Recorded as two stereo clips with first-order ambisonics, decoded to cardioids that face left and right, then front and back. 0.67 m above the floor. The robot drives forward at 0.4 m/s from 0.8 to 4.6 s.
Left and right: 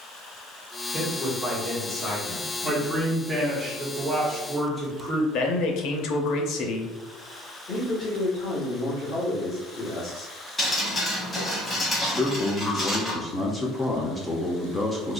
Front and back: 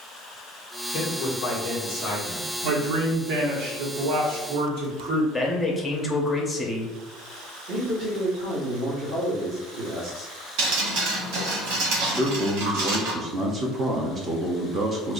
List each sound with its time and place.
0.9 s a man speaking: 10° left, 1.8 m; by 2.5 s 20° left, 1.3 m
2.6 s a man speaking: 175° right, 1.3 m
5.3 s a man speaking: 85° left, 0.7 m
7.7 s a man speaking: 135° left, 1.3 m
10.6 s dripping: 165° left, 1.3 m
12.1 s a man speaking: 155° left, 0.6 m